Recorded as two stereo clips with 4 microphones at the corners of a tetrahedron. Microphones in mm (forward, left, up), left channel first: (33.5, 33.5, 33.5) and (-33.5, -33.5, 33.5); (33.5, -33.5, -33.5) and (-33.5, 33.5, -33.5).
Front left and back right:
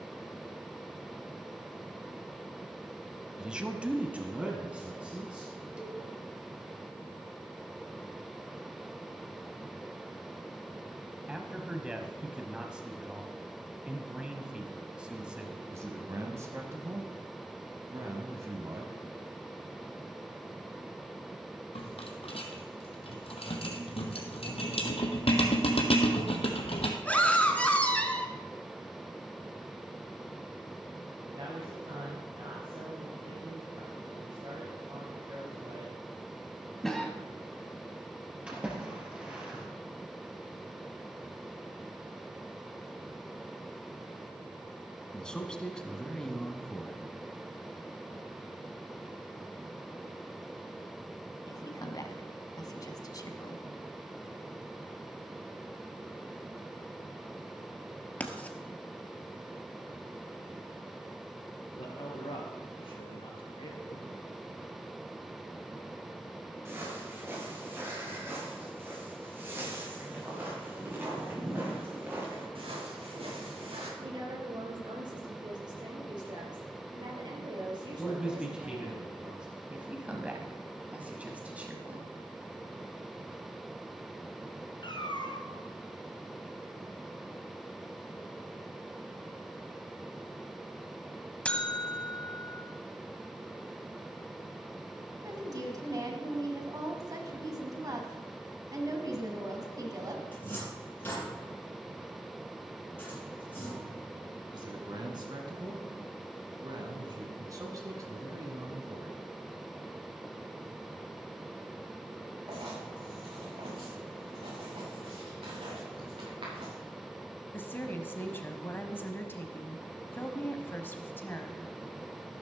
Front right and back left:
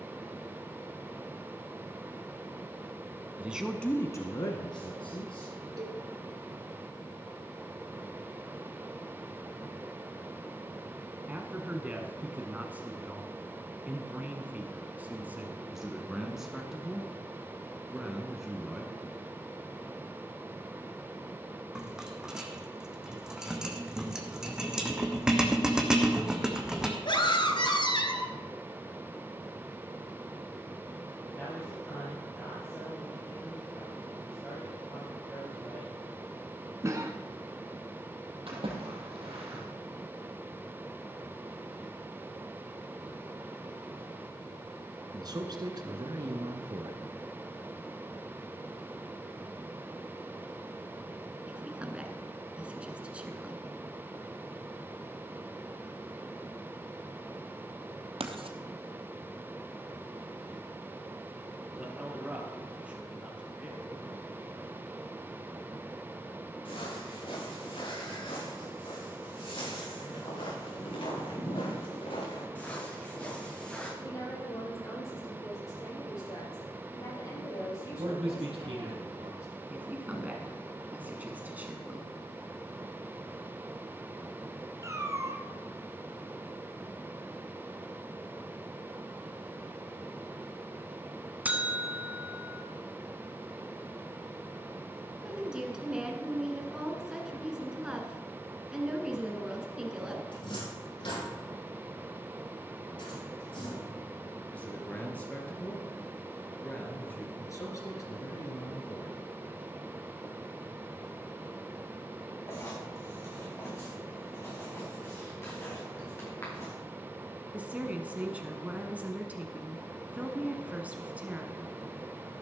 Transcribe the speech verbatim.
It is your duty to learn these lessons. After her death, he could not sleep at all, and brain fever soon set in. Was it a grand spectacle? Well, if you like. That was the time God suddenly came into company and started calling the crows away. The soap sticks the very yarn for it. If we come back, I suggested cheerfully. But held her up, showing not to forget it. We know that the woman's own system feels the strain of these drugs, and that the embryo is usually... Where did this speech hated in the world? If we come back, I suggested cheerfully. Women do to man whom we have all such reason to love, and no reason in the world to think ill of. Was it a grand spectacle? Well, if you... The soap sticks the very yarn for it. The serious nature of what I was undertaking filled me at first with terror.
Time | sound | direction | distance
3.4 | a man speaking | 155° left | 1.0 m
5.8 | a cowbell | 150° left | 1.6 m
11.3 | a man speaking | 165° left | 1.0 m
15.7 | a man speaking | 145° right | 1.3 m
21.8 | a rattle | 50° left | 1.7 m
27.1 | a scream | 25° right | 1.9 m
31.3 | a man speaking | 105° right | 4 m
36.8 | a cough | 130° left | 1.1 m
38.5 | a splash | 145° left | 3 m
45.1 | a man speaking | 125° left | 1.4 m
51.5 | a woman speaking | 65° left | 1.3 m
58.2 | writing | 120° left | 1.1 m
61.8 | a man speaking | 60° left | 3.5 m
66.7 | footsteps | 70° right | 5.5 m
72.5 | footsteps | 115° right | 6 m
74.0 | a woman speaking | 100° right | 4.5 m
78.0 | a man speaking | 145° left | 4.5 m
79.7 | a woman speaking | 175° left | 1.5 m
84.8 | a cat meowing | 80° left | 1.4 m
91.5 | a buzzer | 100° left | 0.9 m
95.2 | a woman speaking | 150° right | 2 m
100.3 | a cupboard door | 25° right | 6.5 m
104.5 | a man speaking | 115° right | 3 m
107.4 | a man speaking | 90° right | 2.5 m
112.5 | writing | 105° right | 6 m
117.5 | a woman speaking | 80° left | 1.2 m